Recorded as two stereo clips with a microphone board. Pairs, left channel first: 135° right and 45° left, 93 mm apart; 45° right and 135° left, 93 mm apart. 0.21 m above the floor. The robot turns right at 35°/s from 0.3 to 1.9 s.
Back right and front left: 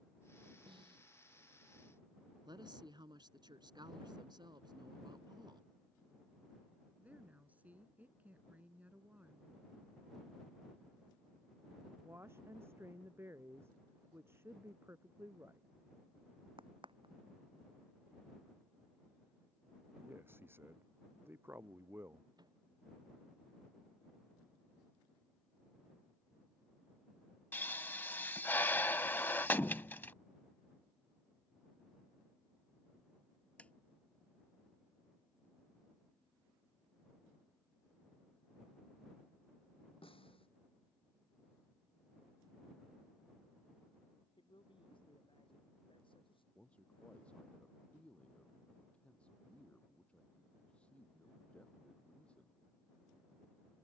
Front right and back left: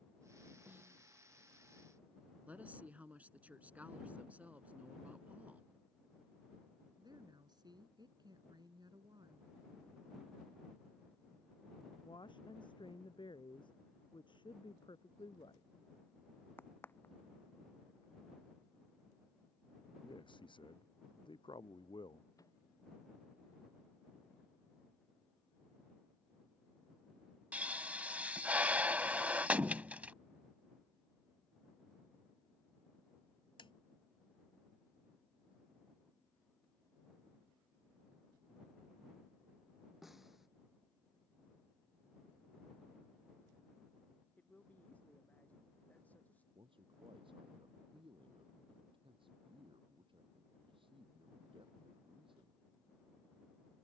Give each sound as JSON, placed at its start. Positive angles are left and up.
{"t": 0.7, "sound": "a snare drum", "azimuth_deg": 70}
{"t": 2.5, "sound": "a woman speaking", "azimuth_deg": 65}
{"t": 7.0, "sound": "a woman speaking", "azimuth_deg": 115}
{"t": 12.0, "sound": "a woman speaking", "azimuth_deg": -20}
{"t": 16.6, "sound": "a crack", "azimuth_deg": 20}
{"t": 20.0, "sound": "a man speaking", "azimuth_deg": -20}
{"t": 22.4, "sound": "a microwave", "azimuth_deg": 5}
{"t": 27.5, "sound": "a pop", "azimuth_deg": -175}
{"t": 33.6, "sound": "tapping", "azimuth_deg": -60}
{"t": 40.0, "sound": "a snare drum", "azimuth_deg": -135}
{"t": 44.4, "sound": "a man speaking", "azimuth_deg": -115}
{"t": 46.5, "sound": "a man speaking", "azimuth_deg": 145}